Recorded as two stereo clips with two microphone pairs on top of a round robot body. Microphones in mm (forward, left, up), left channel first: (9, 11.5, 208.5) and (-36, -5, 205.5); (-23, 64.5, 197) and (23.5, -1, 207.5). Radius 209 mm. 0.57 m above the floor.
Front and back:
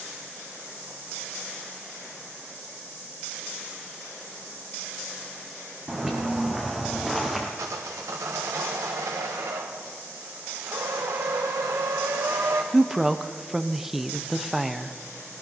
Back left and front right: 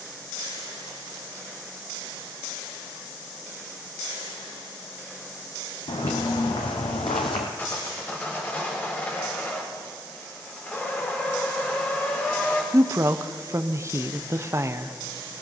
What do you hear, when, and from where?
5.9 s footsteps: 130° left, 2.5 m; by 7.5 s 115° left, 1.2 m
7.6 s sawing: 160° right, 1.0 m
12.7 s a woman speaking: 85° right, 0.9 m